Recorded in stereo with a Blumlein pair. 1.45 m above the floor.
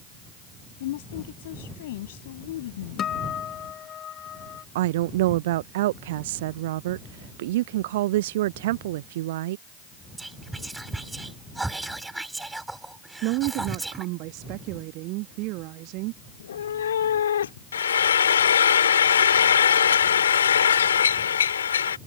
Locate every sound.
0.8 s a woman speaking: 55° left
3.0 s a guitar: 25° left
4.8 s a woman speaking: 55° right
10.2 s whispering: 5° right
13.2 s a woman speaking: 40° right
16.3 s a cat meowing: 65° left
17.7 s frying: 65° left